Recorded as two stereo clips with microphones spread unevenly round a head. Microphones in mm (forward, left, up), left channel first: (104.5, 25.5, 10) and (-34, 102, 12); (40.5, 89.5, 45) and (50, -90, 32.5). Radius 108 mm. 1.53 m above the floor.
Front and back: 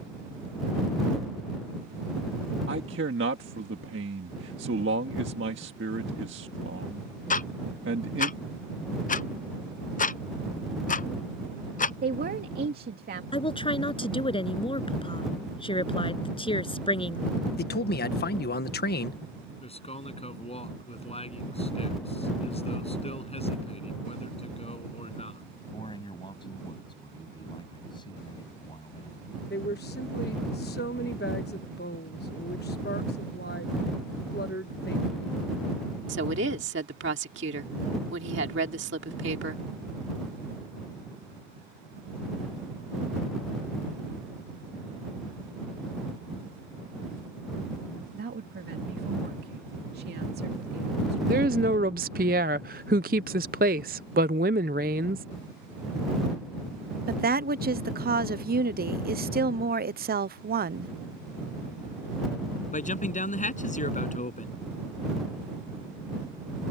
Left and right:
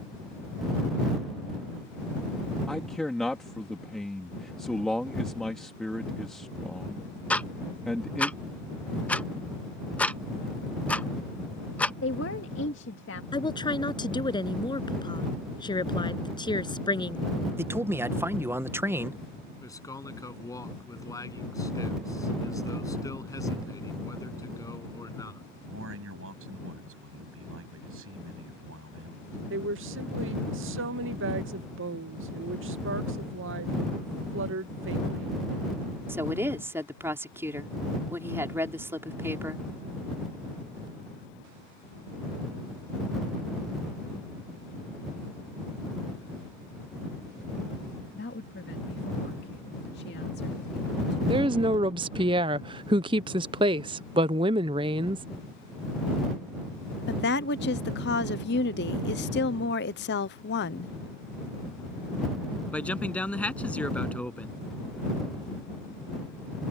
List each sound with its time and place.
2.7 s a man speaking: straight behind
7.3 s ticking: 10° left
12.0 s a woman speaking: 130° left
13.3 s a woman speaking: 30° left
17.6 s a man speaking: 10° right
19.6 s a man speaking: 20° left
25.7 s a man speaking: 100° right
29.5 s a woman speaking: 80° right
36.1 s a woman speaking: 165° right
48.1 s a woman speaking: 135° left
51.3 s a woman speaking: 155° right
57.1 s a woman speaking: 125° left
62.7 s a man speaking: 10° left